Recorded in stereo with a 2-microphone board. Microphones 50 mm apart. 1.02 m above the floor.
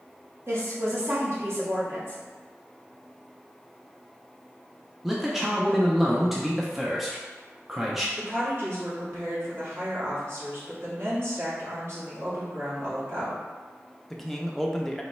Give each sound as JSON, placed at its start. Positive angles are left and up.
{"t": 0.5, "sound": "a woman speaking", "side_deg": -55, "distance_m": 1.3}
{"t": 5.0, "sound": "a man speaking", "side_deg": -5, "distance_m": 0.6}
{"t": 8.2, "sound": "a woman speaking", "side_deg": -55, "distance_m": 1.7}
{"t": 14.1, "sound": "a man speaking", "side_deg": 5, "distance_m": 0.6}